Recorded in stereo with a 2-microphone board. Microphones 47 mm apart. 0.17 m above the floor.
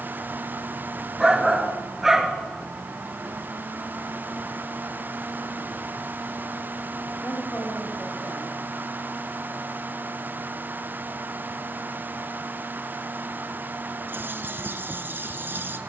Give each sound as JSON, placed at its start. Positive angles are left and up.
{"t": 1.2, "sound": "a shout", "side_deg": -10, "distance_m": 2.0}
{"t": 7.2, "sound": "a woman speaking", "side_deg": 40, "distance_m": 7.0}
{"t": 14.1, "sound": "a bird", "side_deg": -50, "distance_m": 1.4}